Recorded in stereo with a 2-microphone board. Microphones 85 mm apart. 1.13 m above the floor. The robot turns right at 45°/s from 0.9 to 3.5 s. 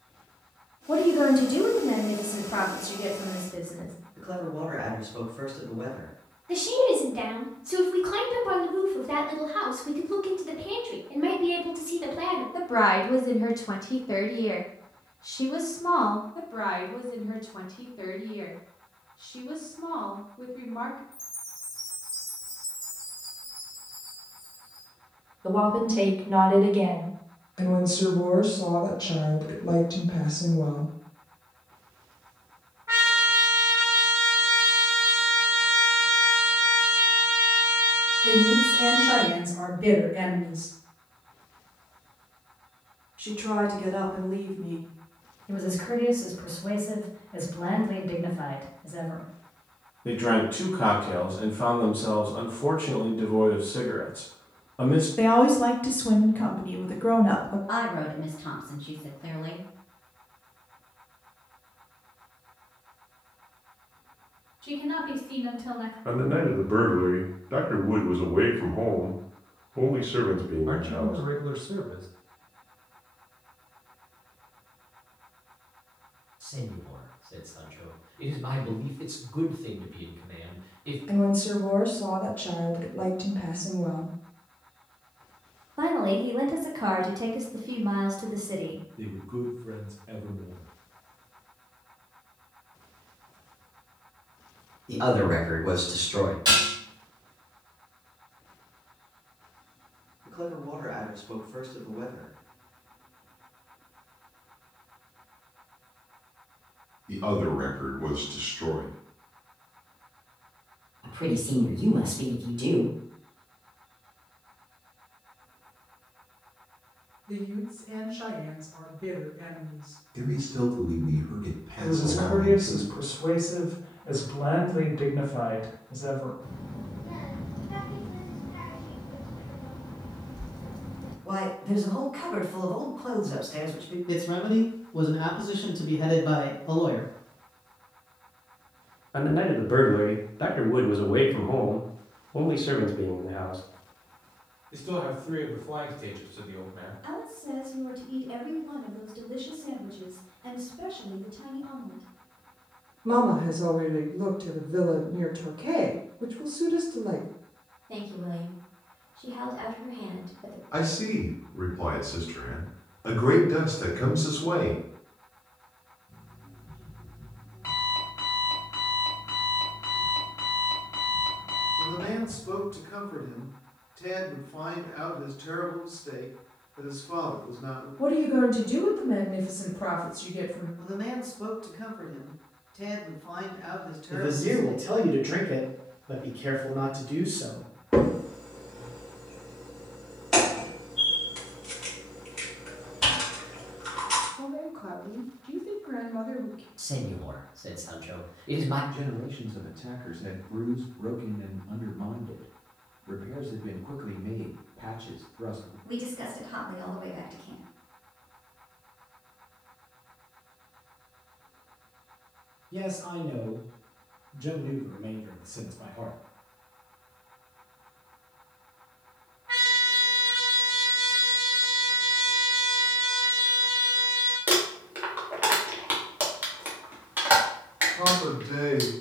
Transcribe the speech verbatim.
What are you going to do with the magnificent profits you get from this business? The clever water adder spoke first of the weather. The shade isn't down, so if we climbed up on the roof of that little house, we could look into the pantry and might be able to see the planner. The bride was in her twenty-third year. She was small. The bride was in her twenty-third year. She was small, with remarkable... The wapentake nodded again. And when Sir Bors saw that child, it liked him passing well. The Utes and Cheyennes are bitter enemies. She tried to get up and leave me. He was as courteous, as persuasive, as blandly dignified as ever. They drank two cocktails and found themselves unfortunately devoid of cigarettes. Amidst they always liked to swim in company with a grown-up. I wrote to Miss Thompson, she said clearly. She cannot be seen until next... On the night of the burglary, Doctor Wood was away from home, only servants being in the house. Aren't you a regular servant? Senor, said Sancho, it is my belief it's a good thing to be in command. If... And when Sir Bors saw that child, it liked him passing well. Finally, he lent us a car to take us the few miles to the city. They were good friends evermore. The other record was destroyed. The clever water adder spoke first of the weather. The other record was destroyed. A pretty senior you must be if you do. The Utes and Cheyennes are bitter enemies. Very stealthily we heard it pass. He was as courteous, as persuasive, as blandly dignified as ever. Why, there's a whole cupboard full of old clothes upstairs which we... Its remedy was an apposition to be headed by a lawyer. On the night of the burglary, Doctor Wood was away from home, only servants being in the house. They still have three of the flying stages, said the old man. Alice says you are to eat every one of those delicious sandwiches, and especially the tiny omelet. Mama has already looked at a villa near Torquay, which will suit us delightfully. Thank you, William. She held out her hand. But the... I see, replied Sister Anne. A great dust that comes this way. When the man spoke to comfort him, Tad would find out his terrible mistake that his father was not... What are you going to do with the magnificent profits you get from... When the man spoke to comfort him, Tad would find out his terrible... The vizier will tell you to drink it, but be careful not to do so. Oh, very cloudy. Do you think grandmother would... Senor, said Sancho, it is my... Generations of attackers had bruised, broken, and undermined it. Repairs had been quickly made, patches, thrust. We discussed it hotly all the way back to camp. Yes, I know. Joe knew the remainder of the sentence by heart. Proper day.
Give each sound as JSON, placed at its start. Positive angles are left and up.
{"t": 0.9, "sound": "a woman speaking", "azimuth_deg": 50, "distance_m": 0.7}
{"t": 4.2, "sound": "a man speaking", "side_deg": -25, "distance_m": 1.5}
{"t": 6.5, "sound": "a woman speaking", "side_deg": -10, "distance_m": 1.0}
{"t": 12.5, "sound": "a woman speaking", "side_deg": 45, "distance_m": 0.5}
{"t": 16.4, "sound": "a woman speaking", "side_deg": 55, "distance_m": 0.6}
{"t": 21.1, "sound": "a chime", "side_deg": -50, "distance_m": 1.3}
{"t": 25.4, "sound": "a woman speaking", "side_deg": -20, "distance_m": 0.8}
{"t": 27.6, "sound": "a woman speaking", "side_deg": 50, "distance_m": 0.8}
{"t": 32.9, "sound": "a trumpet", "side_deg": -40, "distance_m": 0.8}
{"t": 38.2, "sound": "a woman speaking", "side_deg": -25, "distance_m": 1.6}
{"t": 43.2, "sound": "a woman speaking", "side_deg": -20, "distance_m": 0.8}
{"t": 45.5, "sound": "a woman speaking", "side_deg": 20, "distance_m": 1.0}
{"t": 50.0, "sound": "a man speaking", "side_deg": 25, "distance_m": 0.6}
{"t": 55.2, "sound": "a woman speaking", "side_deg": 20, "distance_m": 0.6}
{"t": 57.7, "sound": "a woman speaking", "side_deg": 40, "distance_m": 0.5}
{"t": 64.6, "sound": "a woman speaking", "side_deg": -80, "distance_m": 1.4}
{"t": 66.0, "sound": "a man speaking", "side_deg": -20, "distance_m": 0.6}
{"t": 70.7, "sound": "a man speaking", "side_deg": -70, "distance_m": 0.6}
{"t": 76.4, "sound": "a man speaking", "side_deg": -20, "distance_m": 1.5}
{"t": 81.1, "sound": "a woman speaking", "side_deg": 20, "distance_m": 0.9}
{"t": 85.8, "sound": "a woman speaking", "side_deg": -50, "distance_m": 0.6}
{"t": 89.0, "sound": "a man speaking", "side_deg": -35, "distance_m": 0.7}
{"t": 94.9, "sound": "a man speaking", "side_deg": -45, "distance_m": 1.0}
{"t": 96.5, "sound": "dishes clattering", "side_deg": -60, "distance_m": 1.1}
{"t": 100.2, "sound": "a man speaking", "side_deg": -70, "distance_m": 1.5}
{"t": 107.1, "sound": "a man speaking", "side_deg": -20, "distance_m": 1.5}
{"t": 111.0, "sound": "a woman speaking", "side_deg": -60, "distance_m": 1.3}
{"t": 117.3, "sound": "a woman speaking", "side_deg": -55, "distance_m": 1.3}
{"t": 120.1, "sound": "a man speaking", "side_deg": -70, "distance_m": 1.4}
{"t": 121.8, "sound": "a woman speaking", "side_deg": 60, "distance_m": 1.2}
{"t": 126.4, "sound": "a child speaking", "side_deg": 55, "distance_m": 0.6}
{"t": 131.2, "sound": "a man speaking", "side_deg": -5, "distance_m": 1.2}
{"t": 134.1, "sound": "a man speaking", "side_deg": 55, "distance_m": 0.6}
{"t": 139.1, "sound": "a man speaking", "side_deg": 55, "distance_m": 0.6}
{"t": 144.7, "sound": "a man speaking", "side_deg": -40, "distance_m": 1.4}
{"t": 147.0, "sound": "a woman speaking", "side_deg": -75, "distance_m": 1.1}
{"t": 153.1, "sound": "a woman speaking", "side_deg": -65, "distance_m": 0.7}
{"t": 157.9, "sound": "a woman speaking", "side_deg": -35, "distance_m": 1.2}
{"t": 160.7, "sound": "a man speaking", "side_deg": 35, "distance_m": 0.9}
{"t": 166.1, "sound": "an alarm clock", "side_deg": 35, "distance_m": 0.9}
{"t": 171.8, "sound": "a man speaking", "side_deg": 30, "distance_m": 1.0}
{"t": 178.0, "sound": "a woman speaking", "side_deg": 40, "distance_m": 0.7}
{"t": 180.8, "sound": "a man speaking", "side_deg": 5, "distance_m": 1.0}
{"t": 184.1, "sound": "a man speaking", "side_deg": -30, "distance_m": 0.9}
{"t": 187.9, "sound": "a crack", "side_deg": 5, "distance_m": 0.9}
{"t": 194.4, "sound": "a woman speaking", "side_deg": 5, "distance_m": 1.0}
{"t": 196.8, "sound": "a man speaking", "side_deg": -45, "distance_m": 0.7}
{"t": 198.9, "sound": "a man speaking", "side_deg": -90, "distance_m": 1.4}
{"t": 205.8, "sound": "a woman speaking", "side_deg": -70, "distance_m": 1.1}
{"t": 212.7, "sound": "a man speaking", "side_deg": -60, "distance_m": 1.4}
{"t": 219.5, "sound": "a trumpet", "side_deg": -75, "distance_m": 1.3}
{"t": 224.5, "sound": "crumpling", "side_deg": -20, "distance_m": 0.6}
{"t": 228.0, "sound": "a man speaking", "side_deg": -80, "distance_m": 1.3}